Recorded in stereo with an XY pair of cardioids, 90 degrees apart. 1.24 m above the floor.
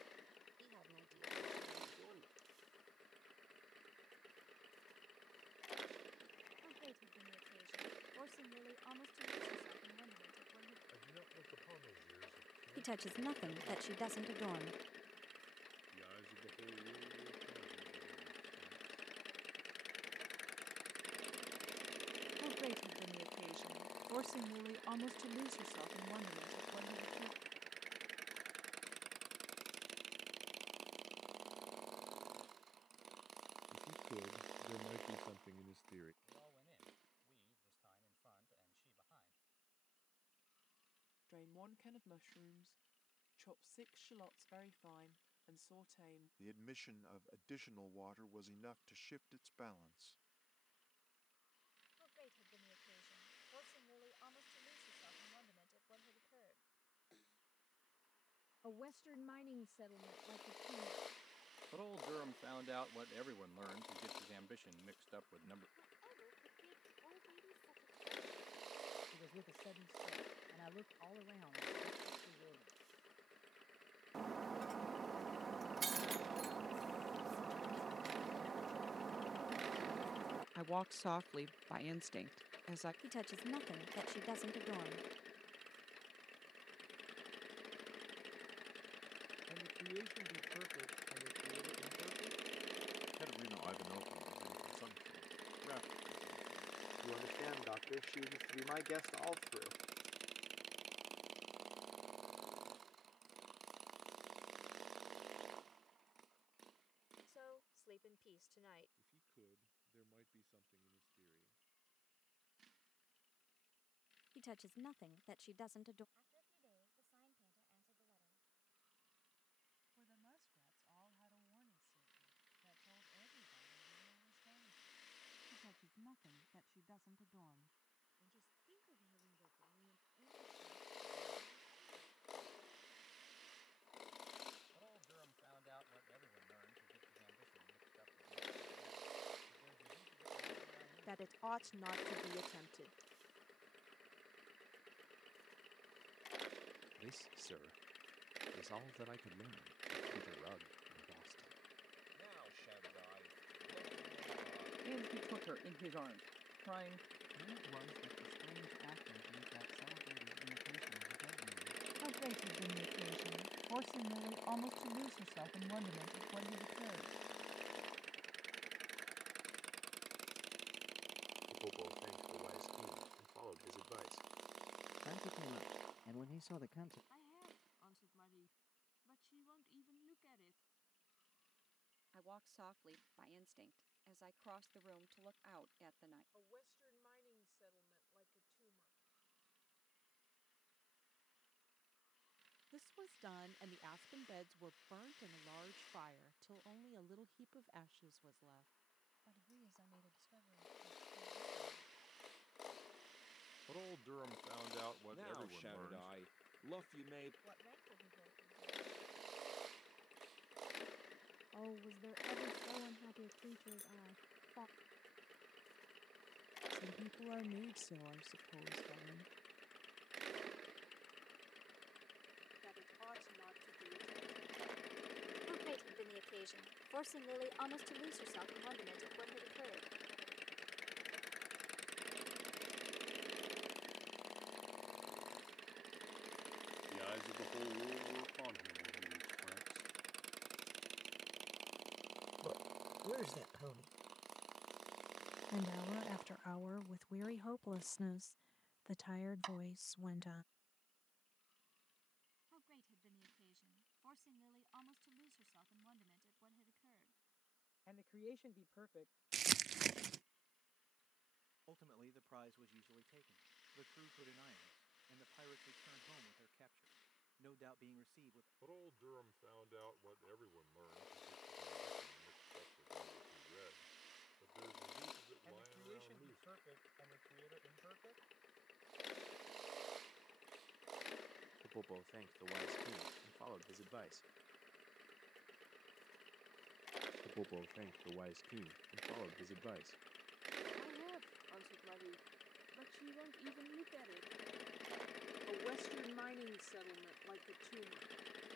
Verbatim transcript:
He had an idea of doing it. How great had been the occasion. Orson really almost amused herself in one minute at one. I do not look upon those years of camp. He touches nothing that she doesn't adorn. The eyes of the whole world will come. How great had been the occasion, forcing Lily almost to lose herself in wonderment at what he would keep. If he could, there might be something in his theory. We all went in. We, this time in front, and she behind. Drain one can of mushrooms, chop six shallots very fine, and saute. The admission of additional water was enough to shift its balance. How great had been the occasion, forcing Lily almost to lose herself in wonderment at what had occurred. A western mining settlement like the Peanuts. But old Durham found out what everyone learned who gets his ambition mixed up with number. It was with a sudden start, and I looked all around and looked the world. I walked softly by instinct as I... He touches nothing that she doesn't adorn. Can the creation be perfect and the creator imperfect? Katerina Ivanovna is in consumption. Rapid consumption. You understand, Doctor? She was to be my guest all through. So, sleep in peace tonight. If he could, there might be something in his theory. He touches nothing that she doesn't adore. After a few days, the sign painter answered the letter. For the muskrats all had a warning signal that told everybody there was danger. He touches nothing that she doesn't adorn. And just think of having the valiant But old Durham found out what everyone learned to get his ambition mixed up with that it ought not to be attempted. This, sir, is all that I could learn of Peter Rugg in Boston. Now, shouted I. And he took her in his arms, crying, "Where it was that the strange actor made that celebrated imitation of the dead man?" How great had been the occasion, forcing Lily almost to lose herself in wonderment at what had occurred. Popo thanked the wise king and followed his advice. Santa came up, and when he saw the concert... I have, answered Marie, but she won't even look at it. I walked softly by instinct as I crossed the room to look out at the night. A western mining settlement like a tumor. This was done, and the aspen beds were burnt in a large fire till only a little heap of ashes was left. By degrees I made a discovery. But old Durham found out what now, everyone shouted learned. I, luff you made. What rank did he hold? Oh, was there ever so unhappy a creature as I thought? Some people are made so, I suppose, Helen. That it ought not to be. How great had been the occasion, forcing Lily almost to lose herself in wonderment at what had occurred. The eyes of the whole world were upon him when he reached France. But where's that pony? And hour after hour, with weary hopelessness, the tired voice went on. How great had been the occasion, forcing Lily almost to lose herself in wonderment at what had occurred. And the creation be perfect. Ultimately, the prize was usually taken. The crew put in irons, and the pirates returned home with their capture, no doubt being received with... But old Durham found out what everyone learned to get the ambition mixed up with what he read. But there's a heap of it lying around loose. And the creation be perfect, and the creator imperfect? Popo thanked the wise king and followed his advice. Popo thanked the wise king and followed his advice. I have, answered Marie, but she won't even look at it. A western mining settlement like a tumor.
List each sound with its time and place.
0.6 s a woman speaking: 70° right; by 2.4 s 60° right
6.6 s a woman speaking: 40° right
10.9 s a man speaking: 45° left
12.8 s a woman speaking: 5° right
15.9 s a man speaking: 45° right
22.4 s a woman speaking: 65° right
33.7 s a man speaking: 35° right
36.2 s a man speaking: 10° right
41.3 s a woman speaking: 70° left
46.4 s a man speaking: 5° right
52.0 s a woman speaking: 65° left
57.1 s a snare drum: 25° left
58.6 s a woman speaking: 50° left
61.7 s a man speaking: 35° right
65.8 s a woman speaking: 60° left
69.1 s a man speaking: 60° left
74.1 s breaking glass: 40° right
80.5 s a woman speaking: 5° left
83.0 s a woman speaking: 45° left
89.5 s a man speaking: straight ahead
93.2 s a man speaking: 55° left
97.0 s a man speaking: 55° left
107.3 s a woman speaking: 60° left
109.0 s a man speaking: 35° right
114.3 s a woman speaking: 70° left
116.2 s a woman speaking: 60° right
120.0 s a woman speaking: 35° right
125.5 s a woman speaking: 10° left
128.2 s a woman speaking: 20° right
134.8 s a man speaking: straight ahead
141.1 s a woman speaking: 25° left
147.0 s a man speaking: 40° right
152.2 s a man speaking: 70° right
154.8 s a man speaking: 35° right
157.3 s a man speaking: 60° left
162.0 s a woman speaking: 15° right
171.5 s a man speaking: 45° right
175.0 s a man speaking: 45° left
177.1 s a woman speaking: 45° left
182.1 s a woman speaking: 45° right
186.3 s a woman speaking: 15° left
192.7 s a woman speaking: 65° right
199.2 s a woman speaking: 35° right
203.7 s a man speaking: 25° right
205.1 s a man speaking: 5° right
207.4 s a woman speaking: 5° left
211.5 s a woman speaking: 40° left
213.7 s a bicycle bell: 20° left
216.7 s a woman speaking: 55° left
222.6 s a woman speaking: 25° left
225.5 s a woman speaking: 40° left
236.9 s a man speaking: 5° left
242.4 s a man speaking: 20° right
245.5 s a woman speaking: 30° left
249.4 s a clap: 55° right
252.5 s a woman speaking: 50° right
257.9 s a man speaking: 45° left
259.3 s crumpling: 65° right
261.7 s a man speaking: 70° right
268.6 s a man speaking: 35° right
275.4 s a man speaking: 15° right
281.6 s a man speaking: 30° right
287.2 s a man speaking: 25° right
290.8 s a woman speaking: 50° right
295.5 s a woman speaking: 55° left